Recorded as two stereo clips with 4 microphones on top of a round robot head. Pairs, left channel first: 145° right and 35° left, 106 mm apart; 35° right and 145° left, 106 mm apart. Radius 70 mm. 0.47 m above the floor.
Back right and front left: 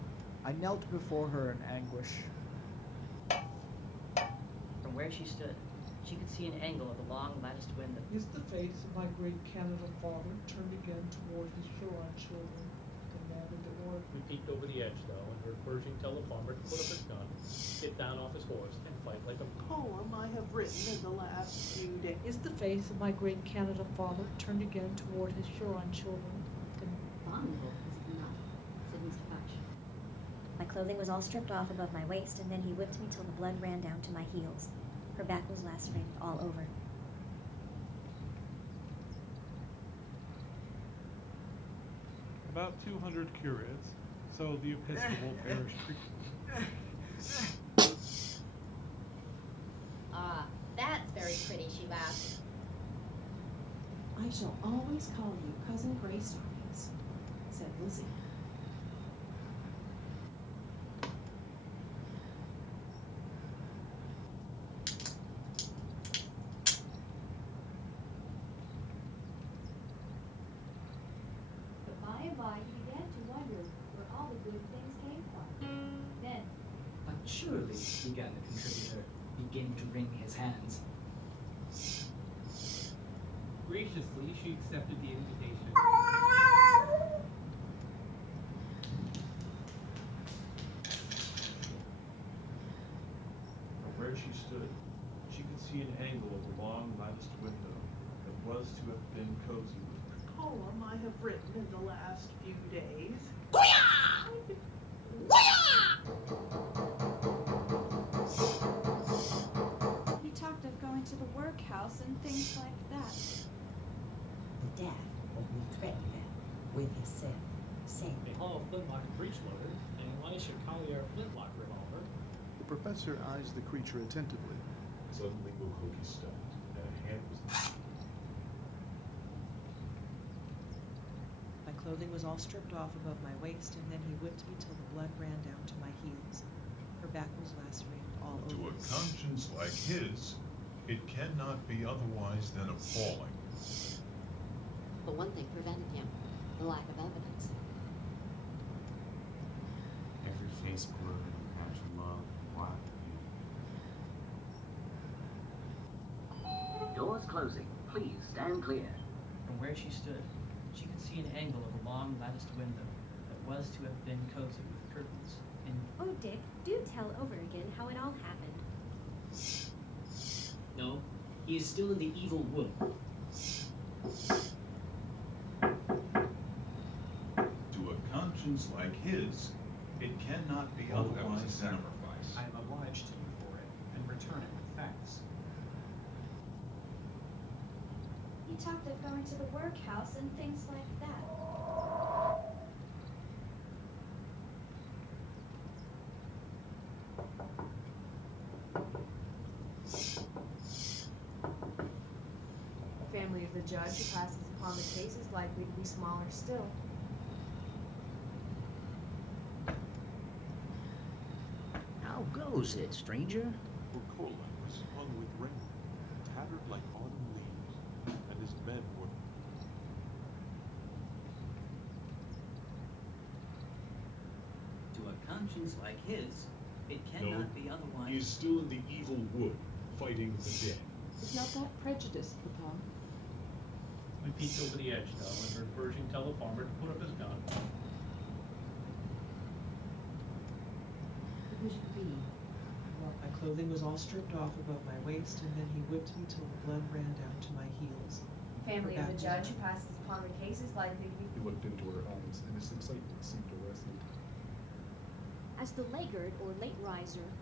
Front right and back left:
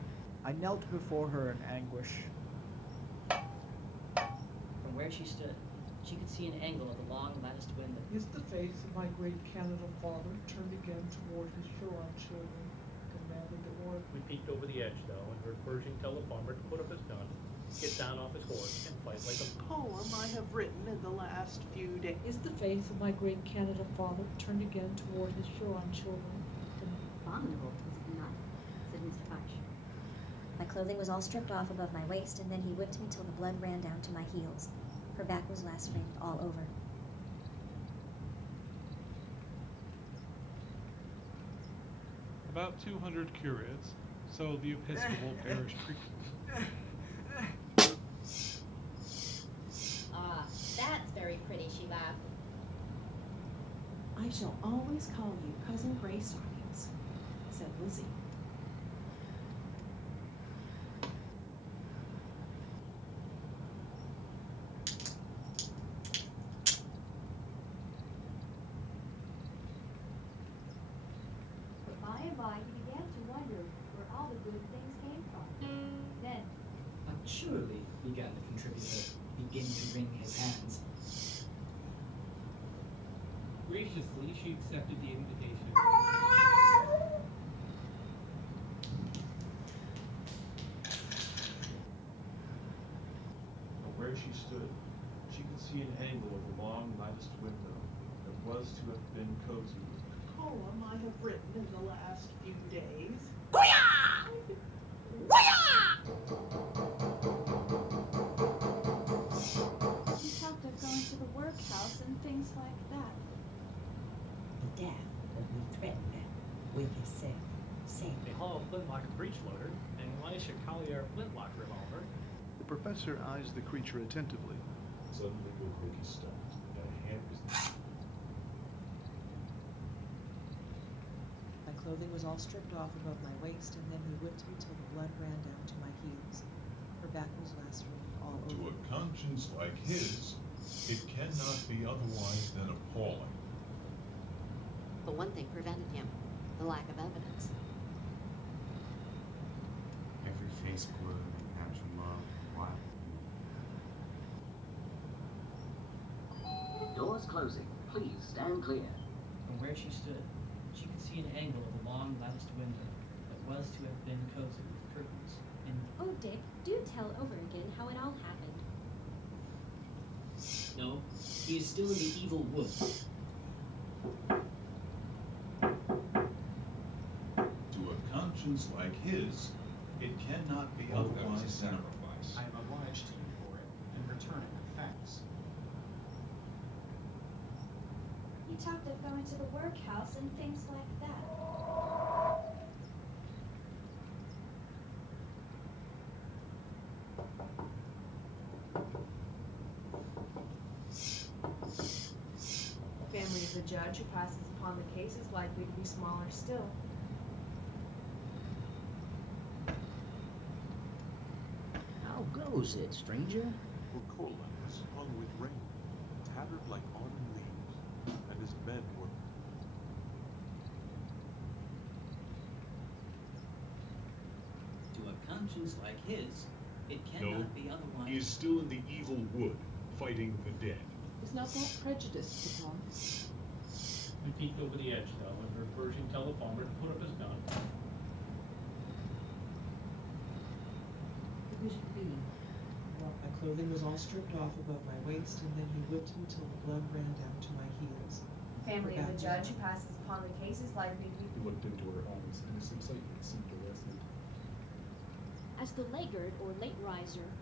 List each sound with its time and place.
0.4 s a man speaking: 170° right, 0.8 m
3.3 s tapping: 135° right, 1.1 m
4.8 s a man speaking: 135° left, 1.8 m
8.1 s a woman speaking: 85° left, 2.5 m
14.1 s a man speaking: 100° right, 1.7 m
19.6 s a woman speaking: 120° right, 1.6 m
22.2 s a woman speaking: 50° right, 1.6 m
27.0 s a woman speaking: 35° left, 1.5 m
30.6 s a woman speaking: 15° right, 1.2 m
35.7 s a whoosh: 100° left, 3.5 m
42.5 s a man speaking: 145° right, 0.9 m
44.9 s crying: 90° right, 1.2 m
47.8 s a snare drum: 60° left, 0.7 m
50.1 s a woman speaking: 45° right, 2.5 m
54.2 s a woman speaking: 65° left, 1.6 m
61.0 s tapping: 125° left, 1.4 m
64.9 s a crack: 135° left, 4 m
71.9 s a woman speaking: 10° left, 1.6 m
75.6 s a piano: 130° left, 5 m
77.1 s a man speaking: 130° left, 4 m
83.7 s a man speaking: 110° left, 6 m
85.8 s a scream: 30° right, 1.7 m
88.8 s running footsteps: 145° left, 0.6 m; by 91.8 s 110° left, 3.5 m
90.8 s a camera shutter: 35° left, 2.5 m
93.8 s a man speaking: 95° left, 3 m
100.3 s a woman speaking: 115° left, 5.5 m
103.5 s a shout: 145° right, 1.5 m
106.0 s hammering: 105° left, 4.5 m
110.2 s a woman speaking: 50° right, 1.2 m
114.6 s a woman speaking: 155° left, 2.5 m
118.2 s a man speaking: 40° left, 1.9 m
122.6 s a man speaking: 35° left, 0.8 m
125.1 s a man speaking: 115° left, 5.5 m
127.5 s a zipper: 175° left, 1.7 m
131.7 s a woman speaking: 45° right, 1.2 m
138.5 s a man speaking: 120° left, 2.5 m
145.1 s a woman speaking: 115° right, 1.4 m
150.2 s a man speaking: 175° left, 2.5 m
156.3 s a sliding door: 35° right, 0.9 m
159.5 s a man speaking: 125° left, 3 m
166.0 s a woman speaking: 80° right, 1.8 m
170.8 s a man speaking: 150° left, 2.5 m
172.8 s knocking: 110° left, 5.5 m
177.7 s a man speaking: 110° left, 4.5 m
180.9 s a man speaking: 110° left, 3 m
182.3 s a man speaking: 100° left, 3.5 m
188.5 s a woman speaking: 115° left, 3 m
191.2 s a whoosh: 5° left, 1.1 m
197.2 s knocking: 75° right, 2 m
203.0 s a woman speaking: 20° right, 1.9 m
209.7 s a drawer: 145° left, 1.2 m
212.0 s a man speaking: 130° left, 1.0 m
213.9 s a man speaking: 5° left, 1.1 m
218.1 s a snare drum: 110° left, 4 m
224.9 s a man speaking: 150° left, 2.5 m
227.2 s a man speaking: 130° right, 1.6 m
231.2 s a woman speaking: 170° left, 1.0 m
234.2 s a man speaking: 120° left, 4 m
237.5 s a gunshot: 5° left, 2.5 m
241.5 s a woman speaking: 95° left, 4 m
243.2 s a woman speaking: 120° left, 4 m
248.6 s a woman speaking: 90° left, 3.5 m
251.3 s a man speaking: 50° right, 2 m
255.6 s a woman speaking: 15° right, 1.4 m